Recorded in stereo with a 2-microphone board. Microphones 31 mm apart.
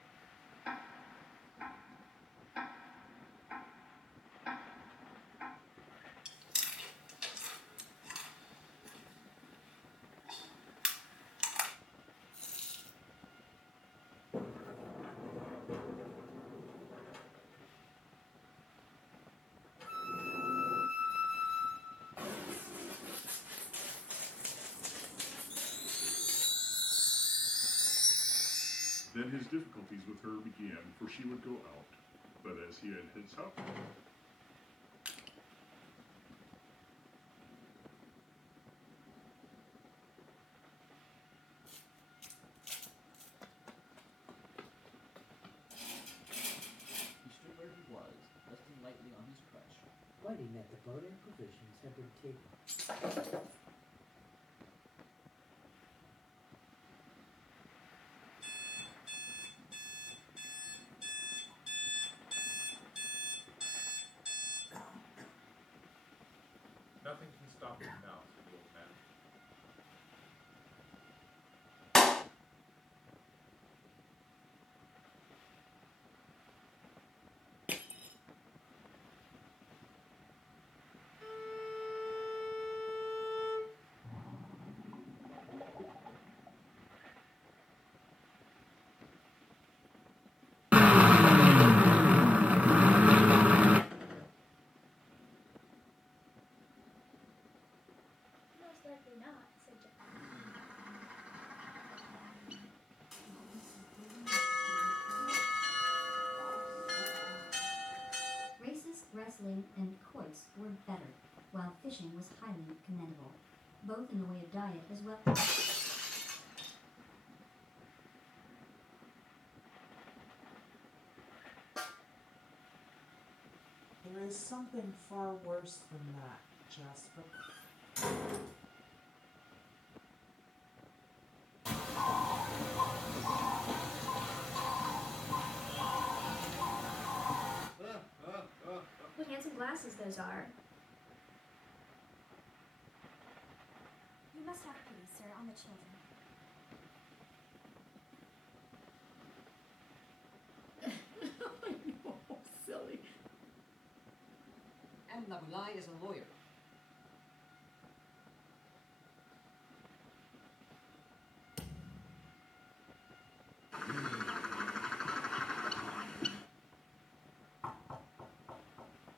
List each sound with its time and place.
0.7 s ticking: 20° right (ahead or behind), 2.5 m
6.2 s chewing: 25° right (ahead or behind), 1.0 m
12.3 s a dropped coin: 20° left (ahead or behind), 1.4 m
14.3 s a sliding door: centre (ahead or behind), 4 m
19.9 s a flute: 10° right (ahead or behind), 1.5 m
22.2 s running footsteps: 80° right, 1.5 m; by 26.5 s 20° left (ahead or behind), 1.4 m
25.5 s a chime: 10° left (ahead or behind), 1.3 m
29.1 s a man speaking: 15° right (ahead or behind), 2.5 m
33.6 s a gunshot: 30° right (ahead or behind), 0.8 m
35.0 s crushing: 30° right (ahead or behind), 0.8 m
41.7 s a camera shutter: 10° left (ahead or behind), 4.5 m
43.4 s footsteps: 5° left (ahead or behind), 0.7 m; by 46.7 s 25° left (ahead or behind), 2.5 m
45.7 s a rattle: 15° left (ahead or behind), 3.5 m
47.2 s a man speaking: 15° left (ahead or behind), 3.5 m
50.2 s a man speaking: 5° right (ahead or behind), 4.5 m
52.7 s breaking glass: 20° left (ahead or behind), 3.5 m
58.4 s an alarm clock: 10° right (ahead or behind), 3.5 m
64.7 s a cough: 10° left (ahead or behind), 1.5 m
67.0 s a man speaking: 35° right (ahead or behind), 3 m
72.0 s a clap: 10° left (ahead or behind), 0.8 m
77.7 s crushing: 55° right (ahead or behind), 0.8 m
81.2 s a violin: 15° right (ahead or behind), 1.0 m
84.0 s a splash: 25° right (ahead or behind), 0.5 m
90.7 s a drill: 45° right (ahead or behind), 0.7 m
93.9 s a gunshot: 30° right (ahead or behind), 1.2 m
98.5 s a woman speaking: 5° left (ahead or behind), 4 m
100.0 s a bird: 35° right (ahead or behind), 1.7 m
103.1 s a chime: 10° right (ahead or behind), 1.8 m
108.6 s a woman speaking: 15° left (ahead or behind), 2.0 m
115.3 s breaking glass: 20° left (ahead or behind), 3.5 m
121.8 s a snare drum: centre (ahead or behind), 2.5 m
124.0 s a woman speaking: 5° left (ahead or behind), 1.7 m
127.3 s a door slam: 15° left (ahead or behind), 2.5 m
131.7 s a bird: 10° left (ahead or behind), 3.5 m
137.8 s laughter: 10° right (ahead or behind), 3.5 m
139.2 s a woman speaking: 20° right (ahead or behind), 2.5 m
144.3 s a woman speaking: 20° right (ahead or behind), 1.4 m
150.8 s a giggle: 30° right (ahead or behind), 1.8 m
155.1 s a man speaking: 15° left (ahead or behind), 1.5 m
161.6 s a thud: 5° right (ahead or behind), 2.0 m
163.7 s a bird: 20° left (ahead or behind), 0.7 m
167.6 s knocking: 10° left (ahead or behind), 1.7 m